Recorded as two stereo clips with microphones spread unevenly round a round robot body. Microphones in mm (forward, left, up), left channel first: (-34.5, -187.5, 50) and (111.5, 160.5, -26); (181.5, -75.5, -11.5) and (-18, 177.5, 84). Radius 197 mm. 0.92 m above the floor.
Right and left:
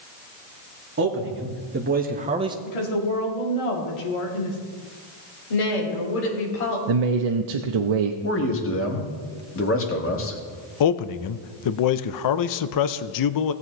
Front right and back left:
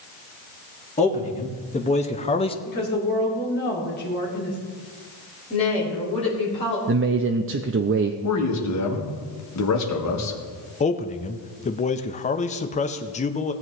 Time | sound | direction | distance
1.0 | a man speaking | 10° left | 1.7 m
2.6 | a woman speaking | 110° right | 2.5 m
5.5 | a woman speaking | 125° right | 3.5 m
6.9 | a man speaking | 70° left | 0.7 m
8.2 | a man speaking | 55° right | 1.8 m
10.8 | a man speaking | 85° right | 0.6 m